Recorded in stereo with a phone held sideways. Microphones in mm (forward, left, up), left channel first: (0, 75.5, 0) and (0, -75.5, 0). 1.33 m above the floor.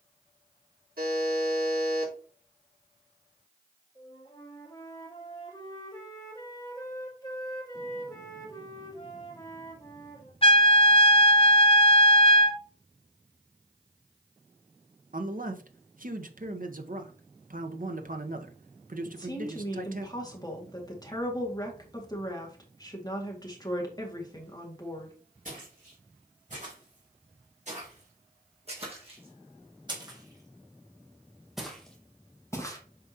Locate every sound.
1.0 s a buzzer: 80° right, 4 m
4.0 s a flute: 20° left (ahead or behind), 3 m
10.4 s a trumpet: 35° left (ahead or behind), 0.9 m
15.1 s a man speaking: 60° right (ahead or behind), 1.0 m
19.1 s a woman speaking: 25° left (ahead or behind), 2 m
25.4 s footsteps: 60° right (ahead or behind), 4.5 m; by 32.8 s 20° left (ahead or behind), 1.9 m